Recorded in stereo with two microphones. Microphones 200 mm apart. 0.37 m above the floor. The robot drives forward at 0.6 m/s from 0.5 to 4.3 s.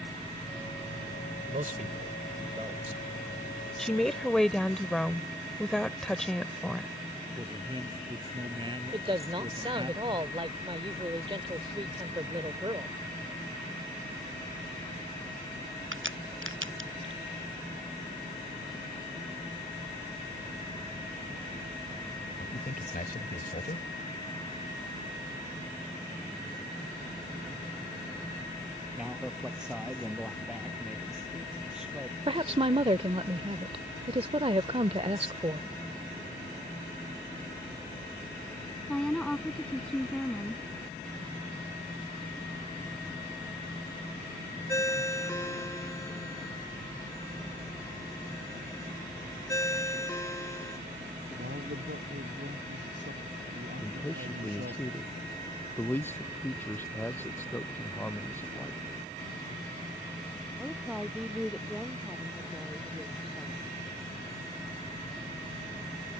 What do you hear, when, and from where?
1.5 s a man speaking: 45° right (ahead or behind); by 3.0 s 35° right (ahead or behind)
3.8 s a woman speaking: 5° left (ahead or behind); by 6.9 s centre (ahead or behind)
7.4 s a man speaking: 25° right (ahead or behind)
8.9 s a woman speaking: 25° right (ahead or behind)
15.9 s a crack: 80° right
22.4 s a man speaking: 45° left (ahead or behind)
29.0 s a man speaking: 5° right (ahead or behind)
32.3 s a woman speaking: 30° right (ahead or behind)
38.9 s a woman speaking: 5° left (ahead or behind)
44.7 s a ringtone: 15° left (ahead or behind)
51.4 s a man speaking: 65° right (ahead or behind)
53.8 s a man speaking: 10° left (ahead or behind)
60.6 s a woman speaking: centre (ahead or behind)